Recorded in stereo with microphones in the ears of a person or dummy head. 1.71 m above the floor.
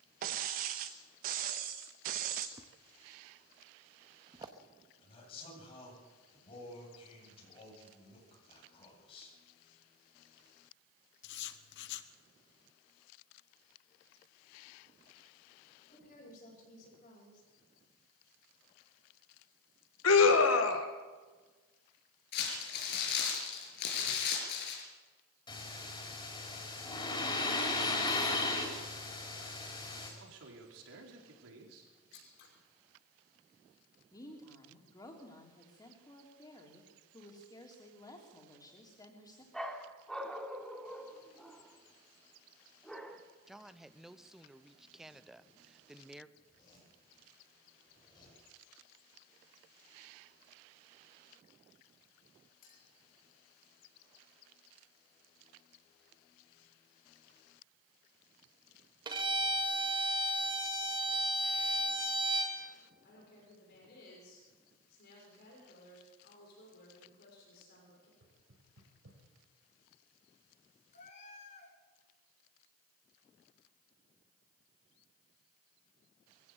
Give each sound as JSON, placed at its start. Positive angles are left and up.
{"t": 0.2, "sound": "breaking glass", "side_deg": -40, "distance_m": 1.1}
{"t": 2.6, "sound": "a thud", "side_deg": -20, "distance_m": 1.1}
{"t": 5.0, "sound": "a man speaking", "side_deg": 35, "distance_m": 9.5}
{"t": 11.2, "sound": "writing", "side_deg": 65, "distance_m": 1.3}
{"t": 15.9, "sound": "a woman speaking", "side_deg": 45, "distance_m": 9.5}
{"t": 20.0, "sound": "a scream", "side_deg": 85, "distance_m": 2.0}
{"t": 22.3, "sound": "crumpling", "side_deg": 65, "distance_m": 5.5}
{"t": 25.5, "sound": "breathing", "side_deg": 25, "distance_m": 4.0}
{"t": 30.2, "sound": "a man speaking", "side_deg": -80, "distance_m": 4.5}
{"t": 32.1, "sound": "scissors", "side_deg": 70, "distance_m": 6.0}
{"t": 34.1, "sound": "a woman speaking", "side_deg": 20, "distance_m": 3.5}
{"t": 39.5, "sound": "a dog barking", "side_deg": 0, "distance_m": 2.0}
{"t": 43.5, "sound": "a woman speaking", "side_deg": -5, "distance_m": 0.9}
{"t": 46.4, "sound": "a zipper", "side_deg": 25, "distance_m": 8.5}
{"t": 52.6, "sound": "a clink", "side_deg": 50, "distance_m": 5.5}
{"t": 59.0, "sound": "a violin", "side_deg": -25, "distance_m": 2.0}
{"t": 63.0, "sound": "a woman speaking", "side_deg": 55, "distance_m": 6.5}
{"t": 68.2, "sound": "knocking", "side_deg": -80, "distance_m": 6.0}
{"t": 70.9, "sound": "a cat meowing", "side_deg": 40, "distance_m": 3.0}